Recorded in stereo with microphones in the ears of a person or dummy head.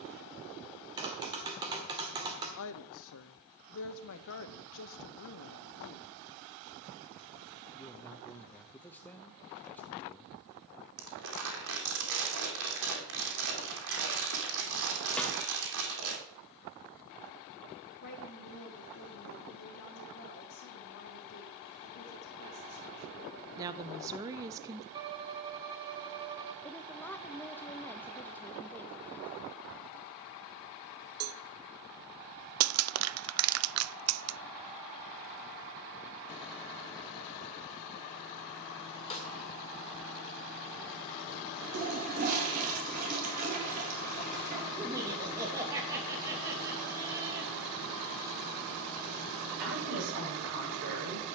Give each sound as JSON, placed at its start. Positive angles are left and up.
{"t": 1.0, "sound": "tapping", "side_deg": -25, "distance_m": 1.6}
{"t": 2.6, "sound": "a woman speaking", "side_deg": 70, "distance_m": 0.8}
{"t": 7.7, "sound": "a man speaking", "side_deg": 10, "distance_m": 1.2}
{"t": 11.0, "sound": "crumpling", "side_deg": -70, "distance_m": 3.0}
{"t": 15.2, "sound": "a snare drum", "side_deg": 5, "distance_m": 1.7}
{"t": 18.0, "sound": "a woman speaking", "side_deg": 55, "distance_m": 2.0}
{"t": 23.6, "sound": "a woman speaking", "side_deg": -20, "distance_m": 0.9}
{"t": 24.9, "sound": "a violin", "side_deg": -20, "distance_m": 1.0}
{"t": 26.6, "sound": "a woman speaking", "side_deg": 5, "distance_m": 0.7}
{"t": 31.2, "sound": "a cowbell", "side_deg": -50, "distance_m": 0.7}
{"t": 32.6, "sound": "crushing", "side_deg": -80, "distance_m": 0.6}
{"t": 39.1, "sound": "a snare drum", "side_deg": 30, "distance_m": 1.9}
{"t": 41.7, "sound": "a toilet flushing", "side_deg": -45, "distance_m": 3.0}
{"t": 44.8, "sound": "laughter", "side_deg": -15, "distance_m": 2.5}
{"t": 49.6, "sound": "a woman speaking", "side_deg": -55, "distance_m": 6.0}